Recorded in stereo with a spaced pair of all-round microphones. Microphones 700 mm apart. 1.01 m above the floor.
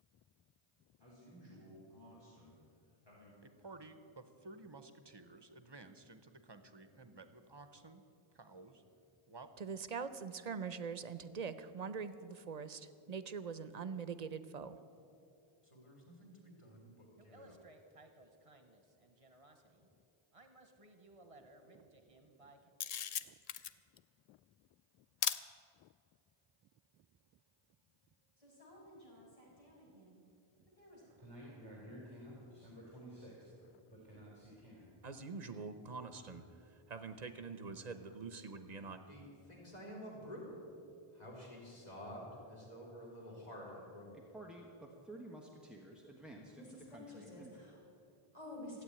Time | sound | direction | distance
1.0 | a man speaking | 35° left (ahead or behind) | 3.5 m
3.4 | a man speaking | 35° right (ahead or behind) | 0.9 m
9.6 | a woman speaking | 65° right (ahead or behind) | 0.8 m
15.6 | a man speaking | 50° left (ahead or behind) | 3 m
17.2 | a man speaking | 50° right (ahead or behind) | 1.2 m
22.8 | a camera shutter | 65° left (ahead or behind) | 0.7 m
28.4 | a woman speaking | 55° left (ahead or behind) | 6 m
31.2 | a man speaking | 35° right (ahead or behind) | 3.5 m
35.0 | a man speaking | 75° right (ahead or behind) | 0.9 m
39.1 | a man speaking | 75° left (ahead or behind) | 4 m
44.1 | a man speaking | centre (ahead or behind) | 1.1 m
46.6 | a woman speaking | 70° left (ahead or behind) | 4 m